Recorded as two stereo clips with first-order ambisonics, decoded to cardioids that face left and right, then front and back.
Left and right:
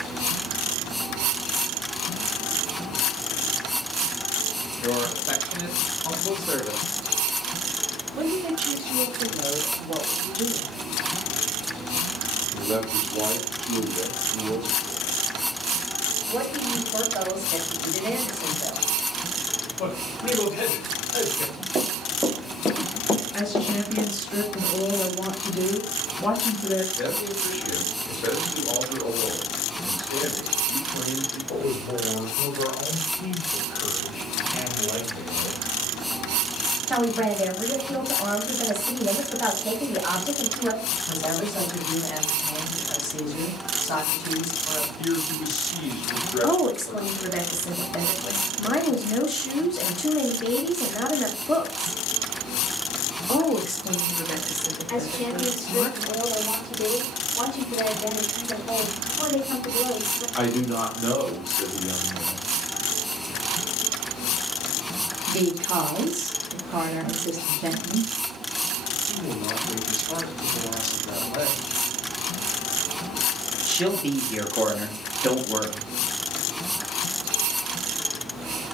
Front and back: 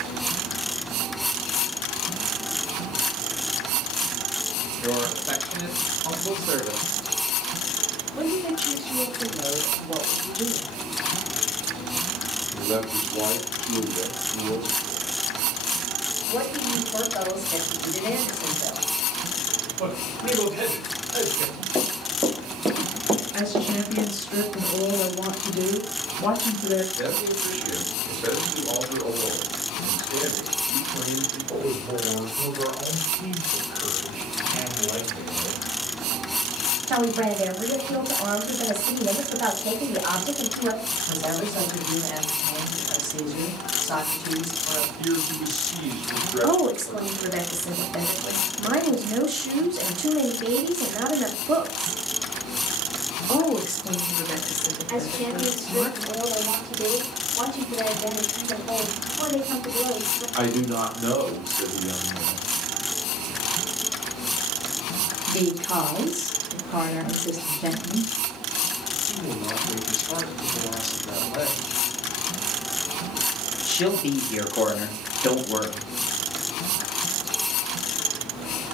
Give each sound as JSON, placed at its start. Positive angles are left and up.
{"t": 4.8, "sound": "a man speaking", "azimuth_deg": 80, "distance_m": 0.7}
{"t": 8.2, "sound": "a woman speaking", "azimuth_deg": -125, "distance_m": 0.7}
{"t": 12.5, "sound": "a man speaking", "azimuth_deg": -135, "distance_m": 0.7}
{"t": 16.3, "sound": "a woman speaking", "azimuth_deg": -60, "distance_m": 1.1}
{"t": 19.8, "sound": "a man speaking", "azimuth_deg": 140, "distance_m": 1.4}
{"t": 21.8, "sound": "running footsteps", "azimuth_deg": -55, "distance_m": 0.7}
{"t": 23.3, "sound": "a woman speaking", "azimuth_deg": 15, "distance_m": 0.6}
{"t": 26.9, "sound": "a man speaking", "azimuth_deg": 105, "distance_m": 1.7}
{"t": 31.5, "sound": "a man speaking", "azimuth_deg": 110, "distance_m": 1.7}
{"t": 36.9, "sound": "a woman speaking", "azimuth_deg": 180, "distance_m": 1.0}
{"t": 41.1, "sound": "a woman speaking", "azimuth_deg": 100, "distance_m": 1.8}
{"t": 45.0, "sound": "a man speaking", "azimuth_deg": 125, "distance_m": 1.1}
{"t": 46.4, "sound": "a woman speaking", "azimuth_deg": 150, "distance_m": 0.6}
{"t": 53.3, "sound": "a woman speaking", "azimuth_deg": 60, "distance_m": 0.7}
{"t": 54.9, "sound": "a woman speaking", "azimuth_deg": 110, "distance_m": 1.7}
{"t": 60.4, "sound": "a man speaking", "azimuth_deg": 150, "distance_m": 0.7}
{"t": 65.3, "sound": "a woman speaking", "azimuth_deg": -130, "distance_m": 0.9}
{"t": 69.1, "sound": "a man speaking", "azimuth_deg": 50, "distance_m": 0.9}
{"t": 73.7, "sound": "a man speaking", "azimuth_deg": 15, "distance_m": 0.6}